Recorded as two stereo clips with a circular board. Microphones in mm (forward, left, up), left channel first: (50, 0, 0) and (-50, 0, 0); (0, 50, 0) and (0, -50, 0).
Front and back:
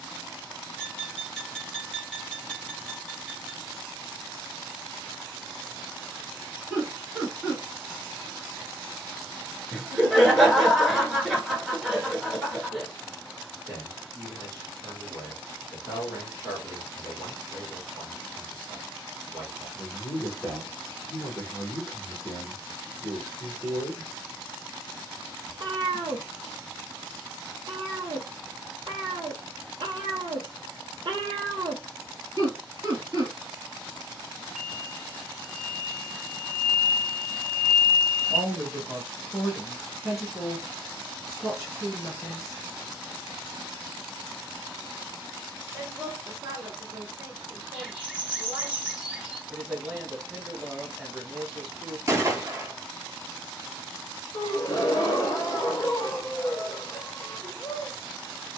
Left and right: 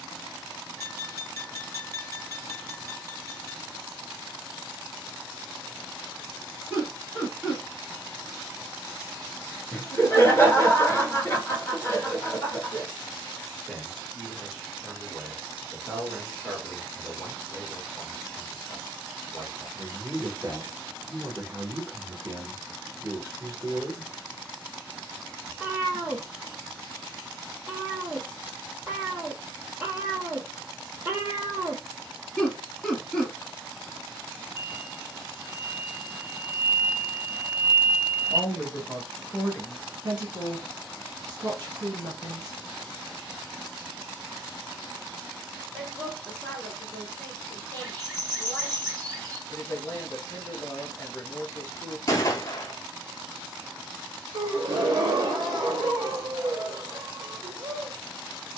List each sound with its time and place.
0.8 s tapping: 85° left, 1.7 m
6.7 s laughter: 110° right, 1.1 m
9.7 s laughter: 90° left, 1.2 m
13.7 s a man speaking: 175° right, 1.6 m
19.8 s a man speaking: 45° right, 1.2 m
25.5 s a cat meowing: 160° right, 0.7 m
32.4 s laughter: 170° left, 1.4 m
34.6 s an explosion: 105° left, 1.0 m
38.3 s a woman speaking: 85° left, 1.1 m
40.0 s a woman speaking: 90° right, 2.0 m
45.7 s a woman speaking: 155° left, 1.2 m
47.7 s a bird: 110° right, 1.9 m
49.5 s a man speaking: 125° left, 1.6 m
52.1 s a gunshot: 130° left, 0.7 m
54.3 s a gasp: 55° right, 0.9 m